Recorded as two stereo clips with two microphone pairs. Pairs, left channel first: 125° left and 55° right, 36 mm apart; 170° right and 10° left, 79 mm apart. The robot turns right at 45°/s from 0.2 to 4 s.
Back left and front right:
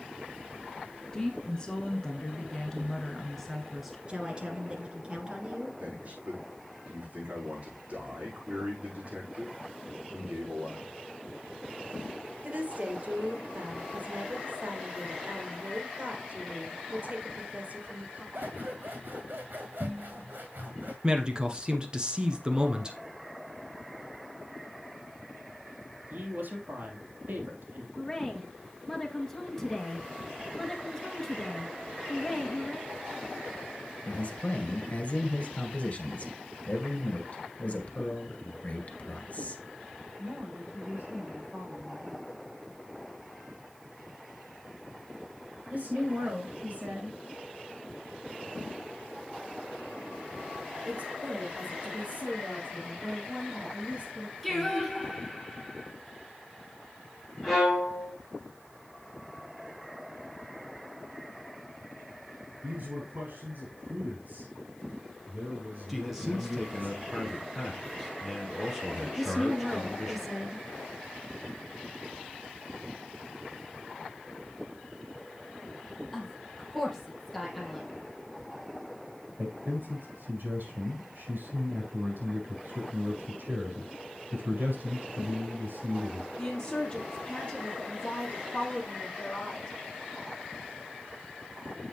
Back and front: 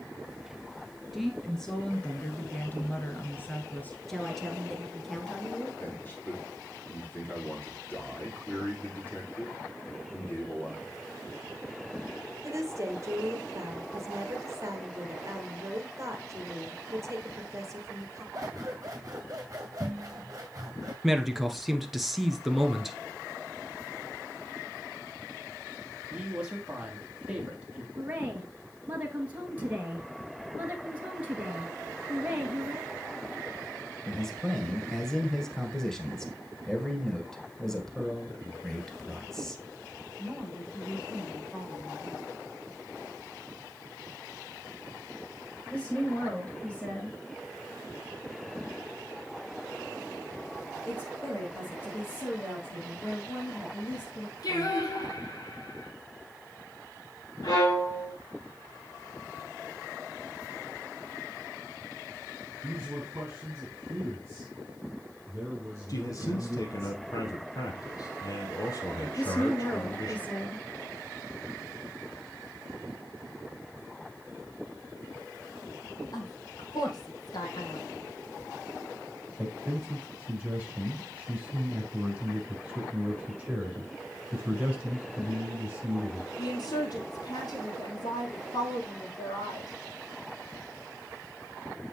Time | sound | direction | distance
1.1 | a woman speaking | 95° left | 1.1 m
4.1 | a woman speaking | 85° right | 1.9 m
5.8 | a man speaking | 100° right | 6.5 m
12.4 | a woman speaking | 25° right | 1.9 m
18.3 | scissors | 35° right | 2 m
21.0 | a man speaking | 70° right | 1.1 m
26.1 | a woman speaking | 60° right | 3 m
28.0 | a woman speaking | 65° left | 1.5 m
34.1 | a man speaking | 110° left | 1.9 m
40.2 | a woman speaking | 60° right | 4.5 m
45.7 | a woman speaking | 95° right | 6.5 m
50.9 | a woman speaking | 105° right | 5 m
54.4 | singing | 150° right | 2 m
57.4 | a violin | 140° right | 3.5 m
62.6 | a man speaking | 40° right | 3 m
65.9 | a man speaking | 145° right | 2.5 m
69.2 | a woman speaking | 145° right | 1.4 m
76.1 | a woman speaking | 150° right | 3.5 m
79.4 | a man speaking | 60° right | 5 m
86.4 | a woman speaking | 170° right | 3 m